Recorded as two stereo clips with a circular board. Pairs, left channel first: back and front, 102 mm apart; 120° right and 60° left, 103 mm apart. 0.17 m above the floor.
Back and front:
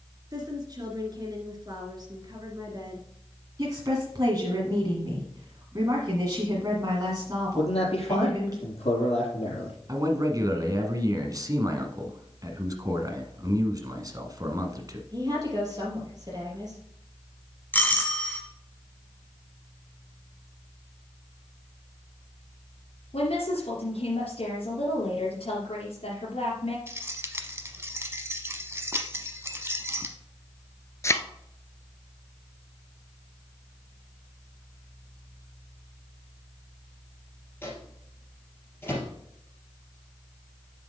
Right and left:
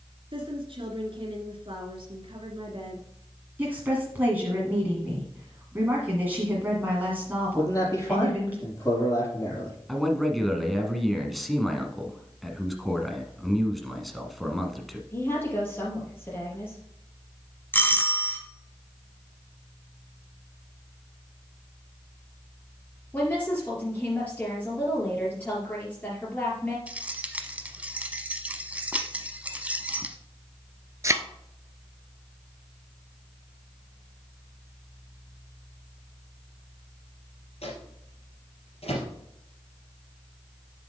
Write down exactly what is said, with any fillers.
System's children came in with flowers and covered my bed. He expressed pleasure at meeting me, remarking that she had read my last novel Wouldn't that be and had fun? been And Clover laughed merrily. I went regularly every year to see my uncle, at whose court I amused myself for a month or two. He had to go somewhere, said Agnes. When Missus Fulton came upstairs a little later to tell Grace that her black mare...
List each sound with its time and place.
0.3 s a woman speaking: 45° left, 2 m
3.6 s a woman speaking: straight ahead, 1.8 m
7.6 s a man speaking: straight behind, 4.5 m
9.9 s a man speaking: 30° right, 1.3 m
15.1 s a woman speaking: 50° right, 3.5 m
17.7 s a doorbell: 145° right, 1.5 m
23.1 s a woman speaking: 170° left, 4 m
26.9 s keys jangling: 5° left, 0.9 m
31.0 s a thud: 120° left, 0.7 m
37.6 s a microwave: 110° right, 3.5 m